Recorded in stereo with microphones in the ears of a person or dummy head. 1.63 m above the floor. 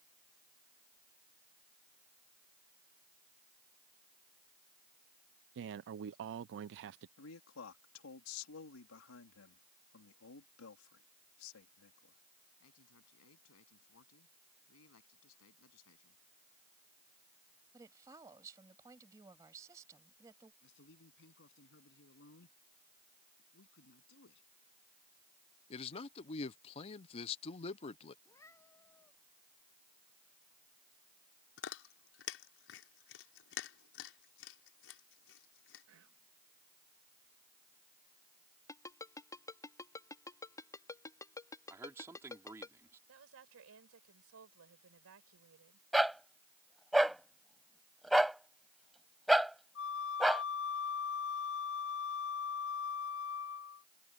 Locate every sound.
5.5 s a man speaking: 65° right (ahead or behind)
7.2 s a man speaking: 85° left
12.6 s a man speaking: 85° left
17.7 s a woman speaking: 15° right (ahead or behind)
20.6 s a man speaking: 65° left (ahead or behind)
25.7 s a man speaking: 35° left (ahead or behind)
28.2 s a cat meowing: 15° left (ahead or behind)
31.6 s chewing: 75° left (ahead or behind)
35.9 s whispering: 80° right
38.7 s a ringtone: 20° left (ahead or behind)
41.7 s a man speaking: 10° right (ahead or behind)
43.1 s a woman speaking: 80° right
45.9 s a dog barking: 5° left (ahead or behind)
49.8 s a flute: 75° left (ahead or behind)